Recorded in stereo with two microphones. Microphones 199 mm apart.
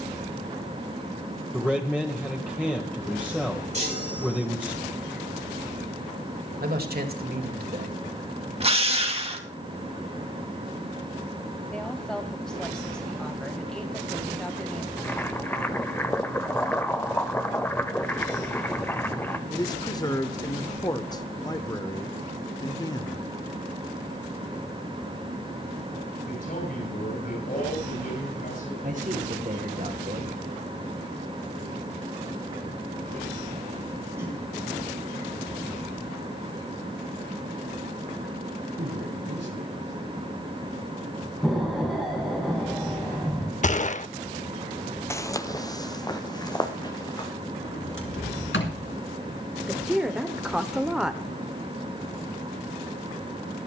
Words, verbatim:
The red men had a camp to themselves where they would sleep. I lost chance to leave today. They all fell for the slices he offered and ate the food without getting it. It is preserved in the court library in Vienna. They tell me, Lord, that all the living passage. I see it's a better doctor. Dear, that would cost a lot.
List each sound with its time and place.
1.5 s a man speaking: 5° left (ahead or behind), 1.5 m
3.7 s a chime: 35° right (ahead or behind), 7.5 m
6.6 s a man speaking: 50° right (ahead or behind), 2.5 m
8.6 s a drill: 30° right (ahead or behind), 1.6 m
11.7 s a woman speaking: 5° left (ahead or behind), 2.5 m
15.0 s boiling: 10° left (ahead or behind), 1.0 m
19.5 s a man speaking: 20° left (ahead or behind), 0.9 m
26.3 s a man speaking: 55° left (ahead or behind), 5.5 m
28.8 s a man speaking: 40° right (ahead or behind), 1.7 m
34.2 s a whoosh: 15° right (ahead or behind), 3.5 m
38.7 s a man speaking: 60° right (ahead or behind), 7.5 m
41.4 s an explosion: centre (ahead or behind), 3 m
43.6 s a gunshot: 40° left (ahead or behind), 0.6 m
45.1 s footsteps: 15° left (ahead or behind), 0.5 m; by 47.3 s 20° left (ahead or behind), 2.5 m
47.6 s a sliding door: 75° left (ahead or behind), 2.5 m
49.7 s a woman speaking: 5° right (ahead or behind), 1.1 m